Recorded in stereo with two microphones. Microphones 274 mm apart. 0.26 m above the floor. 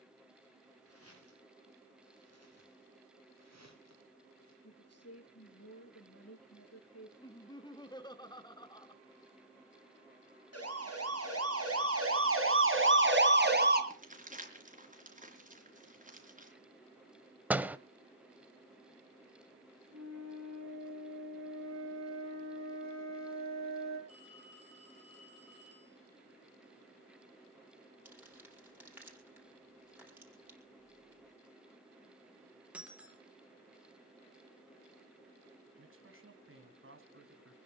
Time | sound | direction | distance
0.8 | footsteps | 60° right (ahead or behind) | 7 m
4.6 | a woman speaking | 60° left (ahead or behind) | 4.5 m
7.2 | laughter | 15° left (ahead or behind) | 1.0 m
10.5 | a siren | 60° right (ahead or behind) | 3.5 m
13.9 | crumpling | 30° right (ahead or behind) | 4 m
17.5 | a door slam | 5° right (ahead or behind) | 0.7 m
19.9 | a flute | 75° right (ahead or behind) | 6 m
24.1 | a phone ringing | 60° right (ahead or behind) | 5 m
28.1 | crumpling | 5° right (ahead or behind) | 4.5 m
32.7 | breaking glass | 5° right (ahead or behind) | 2.5 m
35.8 | a man speaking | 50° right (ahead or behind) | 2.5 m